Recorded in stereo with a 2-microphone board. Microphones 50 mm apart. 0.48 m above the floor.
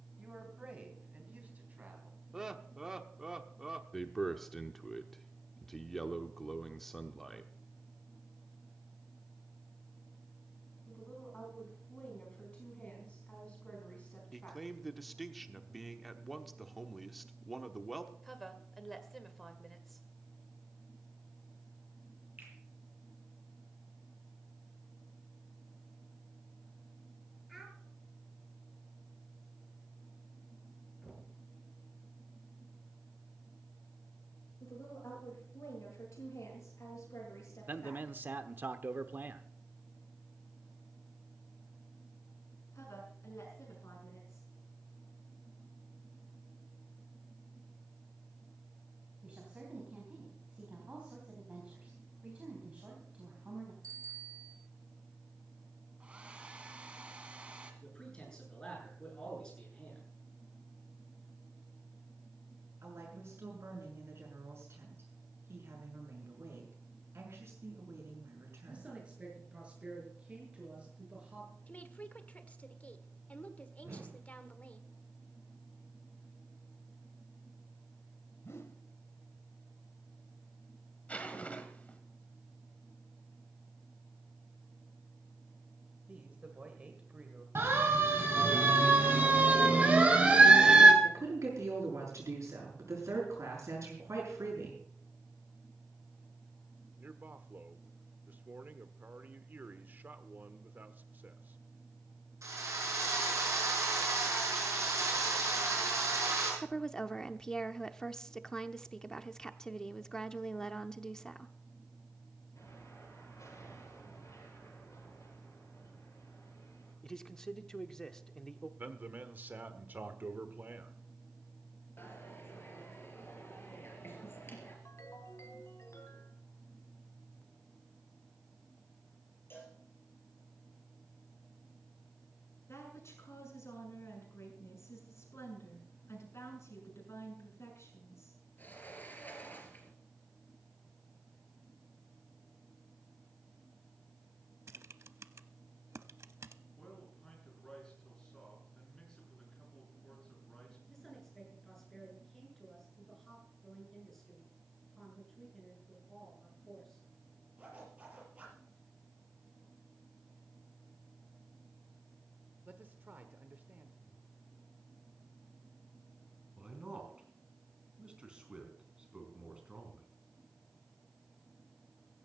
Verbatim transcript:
You are brave and used to travel. Ah, ah, ah, ah. They burst into it, into yellow glowing sunlight. With a little outward fling of her two hands, Alice Gregory stepped back. He claimed the distinction of being at once the homeliest, one of the wealth... Cover and let's simmer five minutes. With a little outward fling of her two hands, Alice Gregory stepped back. Then the men sat and talked over a plan. Cover and let's simmer five minutes. We shall serve in the campaign, seek out all sorts of adventures. Return, in short, to our homeward life. The pretense of the latter would always be at hand. A light was still burning in the general's tent, he having remained awake, anxiously awaiting my return. This unexpected prosperity came to us through the hop. He made frequent trips to the gate and looked as anxiously down the lane. Please, the boy hates Brio. I couldn't get the older ones to do so, but the third class answered quite freely. Near Buffalo, this morning a party of Eries shot one without success. Supper was over, and Pierre, who at first declined to speak about his captivity, was gradually led on to do so. It is considered to exist in the open. Then the men sat and talked over a plan. That which causes honor and greatness is the splendor and bounty of the divine perfections. Boil a pint of rice till soft, then mix it with a couple of quarts of rice. This unexpected prosperity came to us through the hop-growing industry, upon which we entered with all our force. Let us try to understand. Why not? Mister Swift spoke more strongly.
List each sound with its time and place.
0.2 s a man speaking: 20° right (ahead or behind), 3 m; by 2.2 s 35° right (ahead or behind), 4.5 m
2.3 s laughter: 10° right (ahead or behind), 1.1 m
3.9 s a man speaking: 5° left (ahead or behind), 0.8 m
10.9 s a woman speaking: 25° left (ahead or behind), 4.5 m
14.3 s a man speaking: centre (ahead or behind), 1.1 m
18.2 s a woman speaking: 5° left (ahead or behind), 1.9 m
22.4 s a finger snap: 35° right (ahead or behind), 8.5 m
27.5 s a child speaking: 5° right (ahead or behind), 4.5 m
31.0 s knocking: 5° left (ahead or behind), 4 m
34.6 s a woman speaking: 85° left, 8 m
37.7 s a man speaking: 40° right (ahead or behind), 1.0 m
42.7 s a woman speaking: 70° left (ahead or behind), 5 m
49.2 s a woman speaking: 25° right (ahead or behind), 4 m
53.8 s a bicycle bell: 80° right, 7 m
56.0 s a hair dryer: 25° right (ahead or behind), 1.8 m
57.8 s a man speaking: 15° left (ahead or behind), 8.5 m
62.8 s a woman speaking: 55° right (ahead or behind), 7 m
68.7 s a woman speaking: 25° right (ahead or behind), 7 m
71.7 s a woman speaking: 30° left (ahead or behind), 1.5 m
73.8 s a whoosh: 60° right (ahead or behind), 5.5 m
78.4 s a whoosh: 60° left (ahead or behind), 1.0 m
81.1 s a zipper: 25° left (ahead or behind), 1.9 m
86.1 s a man speaking: 25° right (ahead or behind), 1.8 m
87.5 s a siren: 55° right (ahead or behind), 3.5 m; by 90.9 s 15° right (ahead or behind), 2.5 m
91.0 s a woman speaking: 75° right (ahead or behind), 7 m
97.0 s a man speaking: 35° right (ahead or behind), 1.0 m
102.4 s a drill: 75° right (ahead or behind), 6.5 m
106.6 s a woman speaking: 15° left (ahead or behind), 0.7 m
112.5 s an explosion: 85° left, 8 m
117.0 s a man speaking: 10° left (ahead or behind), 0.9 m
118.8 s a man speaking: 40° right (ahead or behind), 1.3 m
122.0 s a dropped coin: 50° left (ahead or behind), 4 m
124.8 s a ringtone: 75° left (ahead or behind), 3 m
129.5 s a cowbell: 45° left (ahead or behind), 6 m
132.7 s a woman speaking: 65° left (ahead or behind), 6.5 m
138.6 s a sliding door: 35° left (ahead or behind), 2.5 m
144.7 s typing on a keyboard: 65° right (ahead or behind), 0.6 m
146.8 s a man speaking: 15° left (ahead or behind), 7 m
150.9 s a woman speaking: 5° left (ahead or behind), 8 m
157.6 s a zipper: 30° right (ahead or behind), 6 m
162.7 s a man speaking: 35° right (ahead or behind), 1.2 m
166.6 s a man speaking: 20° right (ahead or behind), 3.5 m